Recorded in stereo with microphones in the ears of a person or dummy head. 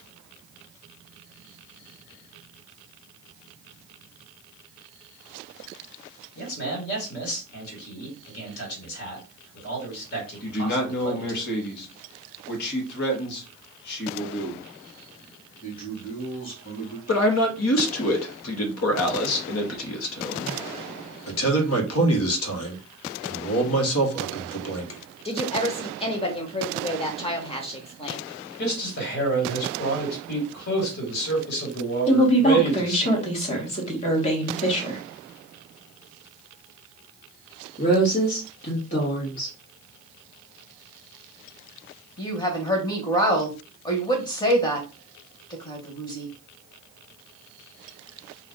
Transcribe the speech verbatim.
Yes, ma'am, yes, miss, answered he, again touching his hat, with all the respect he could possibly. You do not know Mercedes. What she threatens, she will do. They drew bills on the... But I'm not used to it, pleaded poor Alice in a piteous tone. I tethered my pony this time and rolled myself up into the blanket. Did you ever see anybody improve the way that child has, she exclaimed. Just as the heron has brought its beak close to the surface of the water... It will be back very shortly, sir, said the urbane fisher. Roses and thorns. You haven't heard me growl, or you wouldn't say that, declared the woozy.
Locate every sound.
6.3 s a man speaking: 65° left (ahead or behind), 1.7 m
10.4 s a man speaking: 60° left (ahead or behind), 1.0 m
15.6 s a man speaking: 40° left (ahead or behind), 1.1 m
17.1 s a man speaking: 85° left, 0.8 m
21.3 s a man speaking: 80° left, 1.0 m
25.2 s a woman speaking: 25° left (ahead or behind), 0.6 m
28.6 s a man speaking: 60° left (ahead or behind), 1.7 m
32.1 s a woman speaking: 35° left (ahead or behind), 1.1 m
37.8 s a woman speaking: 55° left (ahead or behind), 1.1 m
42.2 s a woman speaking: 20° left (ahead or behind), 0.8 m